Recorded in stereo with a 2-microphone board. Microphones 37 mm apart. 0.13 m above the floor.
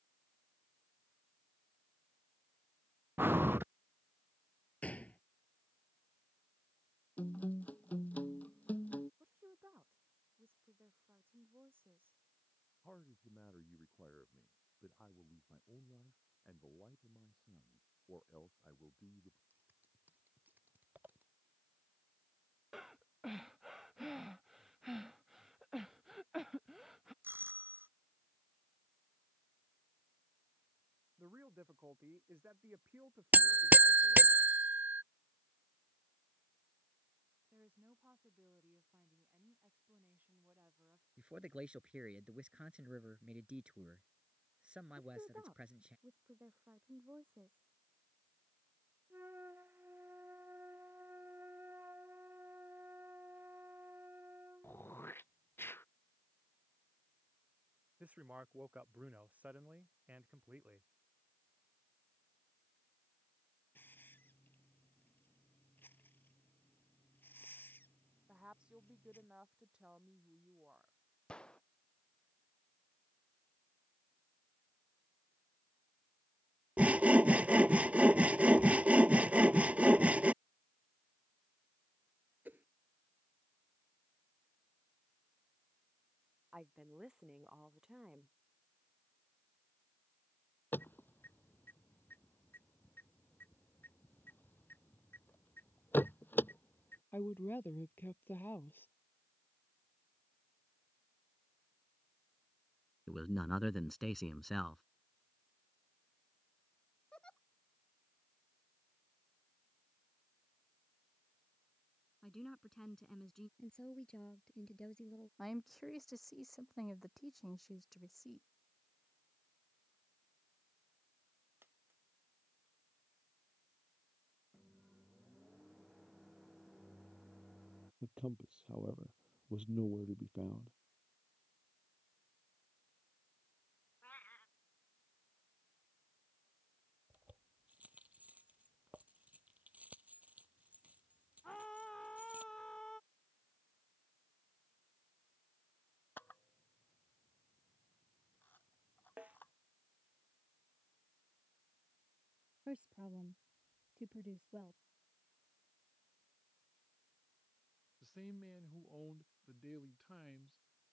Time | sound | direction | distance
3.2 | breathing | 70° right (ahead or behind) | ?
4.8 | a gunshot | 40° left (ahead or behind) | ?
7.2 | a guitar | 40° left (ahead or behind) | ?
9.2 | a woman speaking | 65° right (ahead or behind) | ?
12.8 | a man speaking | 15° left (ahead or behind) | ?
19.5 | scissors | 55° right (ahead or behind) | ?
22.7 | breathing | 5° right (ahead or behind) | ?
27.2 | a doorbell | 75° right (ahead or behind) | ?
31.2 | a man speaking | 75° right (ahead or behind) | ?
33.3 | a buzzer | 55° right (ahead or behind) | ?
37.5 | a woman speaking | 50° right (ahead or behind) | ?
41.2 | a man speaking | 30° right (ahead or behind) | ?
45.0 | a woman speaking | 60° right (ahead or behind) | ?
49.1 | a flute | 85° right | ?
54.6 | throat clearing | 85° left | ?
58.0 | a man speaking | 40° right (ahead or behind) | ?
63.8 | a hiss | 65° left (ahead or behind) | ?
68.3 | a woman speaking | 25° right (ahead or behind) | ?
71.3 | a gunshot | 25° left (ahead or behind) | ?
76.8 | sawing | 40° right (ahead or behind) | ?
82.5 | a whoosh | 55° right (ahead or behind) | ?
86.5 | a woman speaking | 15° right (ahead or behind) | ?
90.7 | an alarm | 65° left (ahead or behind) | ?
97.1 | a woman speaking | 60° left (ahead or behind) | ?
103.1 | a man speaking | 5° left (ahead or behind) | ?
107.1 | a giggle | 25° left (ahead or behind) | ?
112.2 | a woman speaking | 10° left (ahead or behind) | ?
113.6 | a woman speaking | 20° left (ahead or behind) | ?
115.4 | a woman speaking | 5° left (ahead or behind) | ?
121.6 | a dropped coin | 85° right | ?
124.5 | a microwave | 5° right (ahead or behind) | ?
128.0 | a man speaking | 25° right (ahead or behind) | ?
134.0 | a cat meowing | 50° left (ahead or behind) | ?
137.1 | keys jangling | 40° right (ahead or behind) | ?
141.4 | a scream | 20° left (ahead or behind) | ?
146.2 | a camera shutter | 55° left (ahead or behind) | ?
149.2 | a snare drum | 40° right (ahead or behind) | ?
152.7 | a woman speaking | 30° right (ahead or behind) | ?
158.0 | a man speaking | centre (ahead or behind) | ?